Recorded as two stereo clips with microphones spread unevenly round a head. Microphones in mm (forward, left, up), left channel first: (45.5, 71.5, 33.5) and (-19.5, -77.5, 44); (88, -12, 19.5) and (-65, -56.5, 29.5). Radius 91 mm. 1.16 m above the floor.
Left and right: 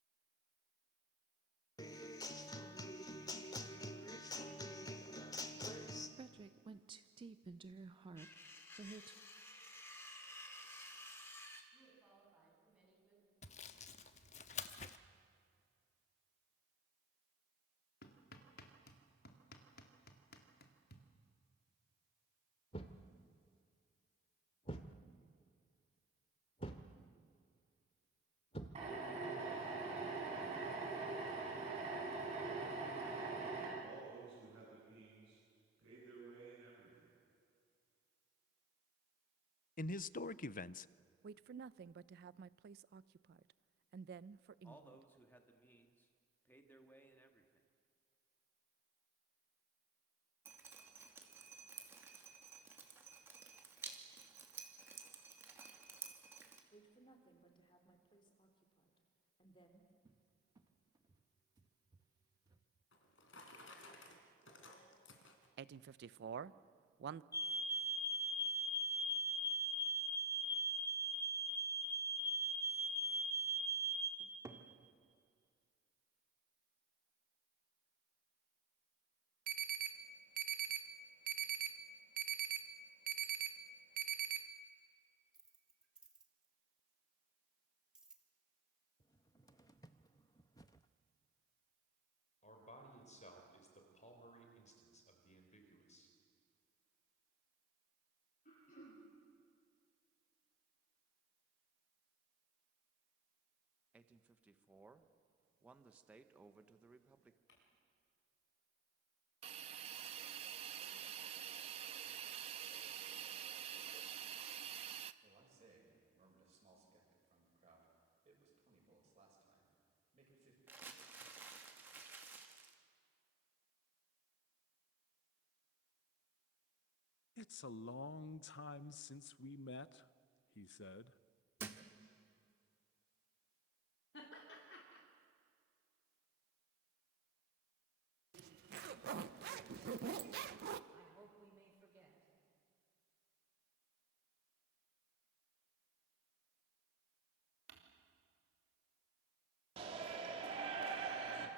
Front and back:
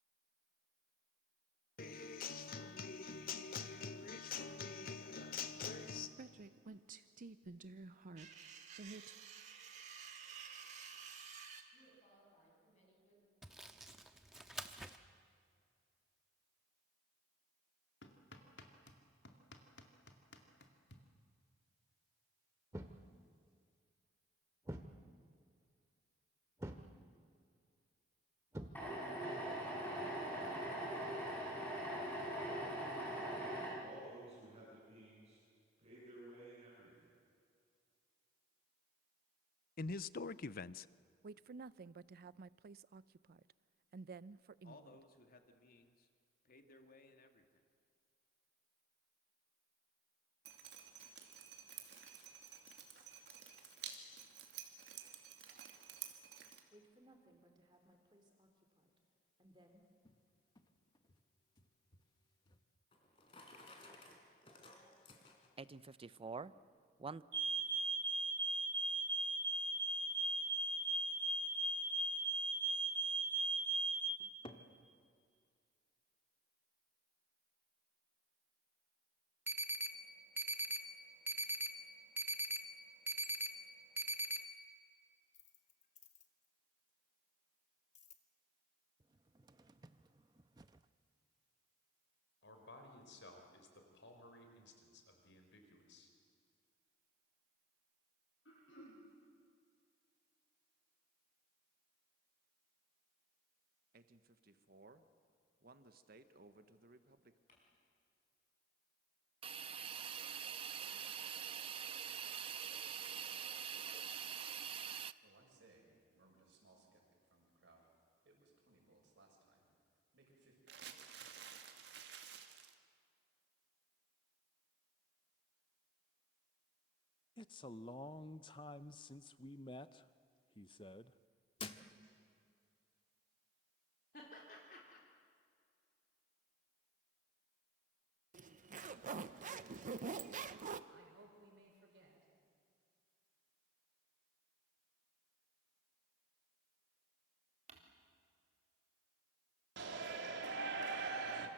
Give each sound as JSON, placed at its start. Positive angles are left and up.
{"t": 1.8, "sound": "a guitar", "azimuth_deg": 0, "distance_m": 1.2}
{"t": 6.2, "sound": "a woman speaking", "azimuth_deg": -165, "distance_m": 0.8}
{"t": 8.2, "sound": "cutlery clinking", "azimuth_deg": 145, "distance_m": 1.7}
{"t": 11.7, "sound": "a woman speaking", "azimuth_deg": -30, "distance_m": 8.5}
{"t": 13.4, "sound": "sawing", "azimuth_deg": 115, "distance_m": 0.8}
{"t": 18.0, "sound": "hammering", "azimuth_deg": 45, "distance_m": 2.0}
{"t": 22.7, "sound": "a thud", "azimuth_deg": 125, "distance_m": 1.3}
{"t": 28.8, "sound": "a drill", "azimuth_deg": -60, "distance_m": 9.0}
{"t": 33.8, "sound": "a man speaking", "azimuth_deg": -115, "distance_m": 10.0}
{"t": 39.8, "sound": "a man speaking", "azimuth_deg": 40, "distance_m": 0.6}
{"t": 41.2, "sound": "a woman speaking", "azimuth_deg": -140, "distance_m": 0.7}
{"t": 44.6, "sound": "a man speaking", "azimuth_deg": -10, "distance_m": 1.8}
{"t": 50.5, "sound": "dripping", "azimuth_deg": 170, "distance_m": 2.5}
{"t": 56.7, "sound": "a woman speaking", "azimuth_deg": 130, "distance_m": 3.5}
{"t": 60.0, "sound": "a cupboard door", "azimuth_deg": -45, "distance_m": 1.5}
{"t": 62.9, "sound": "a drawer", "azimuth_deg": 80, "distance_m": 3.0}
{"t": 65.6, "sound": "a man speaking", "azimuth_deg": -105, "distance_m": 0.8}
{"t": 67.3, "sound": "a fire alarm", "azimuth_deg": 130, "distance_m": 2.0}
{"t": 74.2, "sound": "a cupboard door", "azimuth_deg": -40, "distance_m": 1.8}
{"t": 79.5, "sound": "an alarm", "azimuth_deg": -90, "distance_m": 2.0}
{"t": 85.3, "sound": "keys jangling", "azimuth_deg": -25, "distance_m": 2.0}
{"t": 89.0, "sound": "a cupboard door", "azimuth_deg": 135, "distance_m": 0.5}
{"t": 92.4, "sound": "a man speaking", "azimuth_deg": 20, "distance_m": 4.0}
{"t": 98.5, "sound": "throat clearing", "azimuth_deg": 25, "distance_m": 9.0}
{"t": 103.9, "sound": "a man speaking", "azimuth_deg": 165, "distance_m": 1.5}
{"t": 107.5, "sound": "crumpling", "azimuth_deg": 65, "distance_m": 6.5}
{"t": 109.4, "sound": "a hiss", "azimuth_deg": -140, "distance_m": 0.5}
{"t": 115.2, "sound": "a man speaking", "azimuth_deg": -165, "distance_m": 7.0}
{"t": 120.7, "sound": "crumpling", "azimuth_deg": 170, "distance_m": 2.0}
{"t": 127.4, "sound": "a man speaking", "azimuth_deg": 80, "distance_m": 0.6}
{"t": 131.6, "sound": "a thud", "azimuth_deg": -40, "distance_m": 1.3}
{"t": 134.1, "sound": "laughter", "azimuth_deg": 60, "distance_m": 2.5}
{"t": 138.3, "sound": "a zipper", "azimuth_deg": -125, "distance_m": 1.0}
{"t": 140.9, "sound": "a man speaking", "azimuth_deg": 170, "distance_m": 5.5}
{"t": 147.7, "sound": "crumpling", "azimuth_deg": -120, "distance_m": 4.0}
{"t": 149.8, "sound": "a shout", "azimuth_deg": -170, "distance_m": 3.5}